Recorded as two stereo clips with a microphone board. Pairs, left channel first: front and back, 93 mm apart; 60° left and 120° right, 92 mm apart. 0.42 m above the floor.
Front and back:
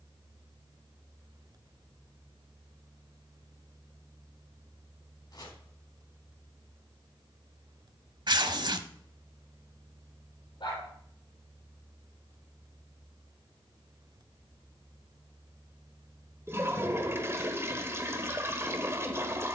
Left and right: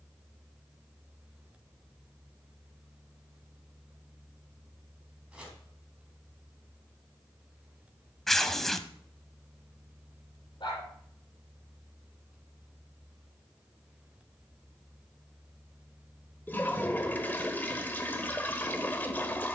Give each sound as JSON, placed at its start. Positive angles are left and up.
{"t": 5.3, "sound": "chopping", "azimuth_deg": -40, "distance_m": 3.5}
{"t": 8.3, "sound": "tearing paper", "azimuth_deg": 145, "distance_m": 0.8}
{"t": 10.6, "sound": "a dog barking", "azimuth_deg": 30, "distance_m": 4.5}
{"t": 16.5, "sound": "a toilet flushing", "azimuth_deg": 125, "distance_m": 1.1}